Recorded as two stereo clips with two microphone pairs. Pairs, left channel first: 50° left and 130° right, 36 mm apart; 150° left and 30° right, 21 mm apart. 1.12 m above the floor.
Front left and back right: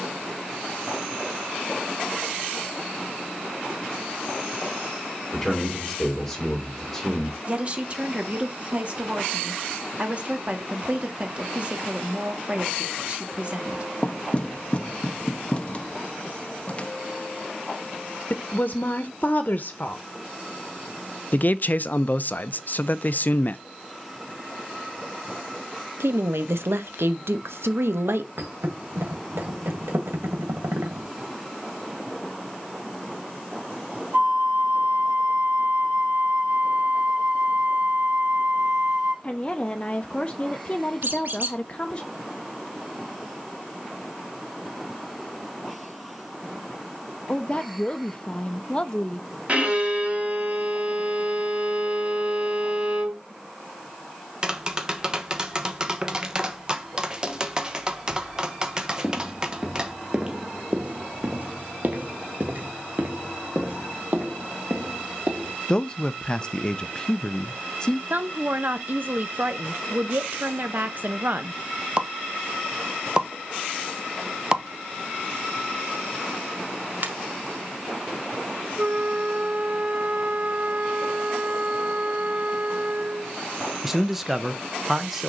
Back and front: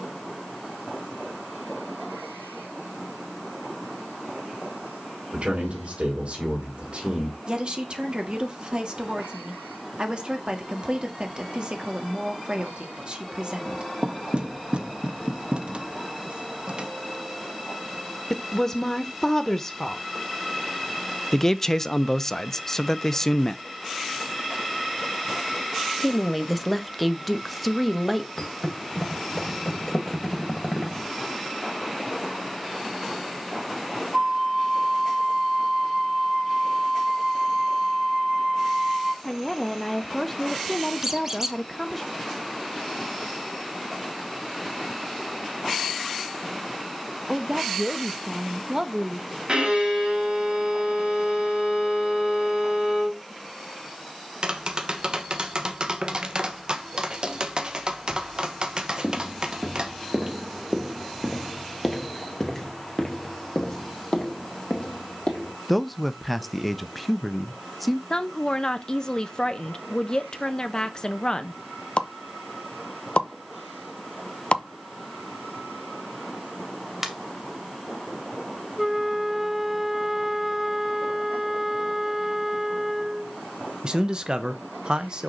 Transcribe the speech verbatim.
Returning to the stables, you will continue. Yet as she turned her beautiful face toward me, I was struck by the complete effect of physical and moral frailty that she presented. It was my father's fault. They gave chase on both sides, so that they soon met. Seemingly, this left gave Duke three light. Henrietta and I, of course, knew that Pianetta de Belleville had accomplished. Oh, that Jody song, lovely. Those who have passed the age of puberty seem... Some who are not easily frightened would yet turn their backs and run. You soon discover high silver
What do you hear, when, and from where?
5.3 s a man speaking: 35° right, 3 m
7.5 s a woman speaking: 70° right, 1.9 m
14.0 s knocking: 10° right, 0.7 m
18.3 s a woman speaking: 85° left, 1.0 m
21.3 s a man speaking: 85° left, 0.5 m
26.0 s a woman speaking: 125° right, 1.0 m
28.4 s a thud: 140° right, 2.0 m
34.1 s a flute: 105° right, 2.5 m
39.2 s a woman speaking: 85° left, 0.7 m
41.0 s a squeak: 100° right, 1.0 m
47.3 s a woman speaking: 10° left, 0.7 m
49.5 s a violin: 70° right, 4 m
54.4 s tapping: 65° right, 1.1 m
59.0 s footsteps: 50° right, 2 m; by 65.5 s 175° right, 3 m
65.7 s a man speaking: 75° left, 0.5 m
68.1 s a woman speaking: 160° right, 0.9 m
72.0 s a pop: 165° left, 1.1 m
77.0 s a ringtone: 95° right, 1.9 m
78.8 s a flute: 115° right, 0.6 m
83.8 s a man speaking: 50° right, 0.7 m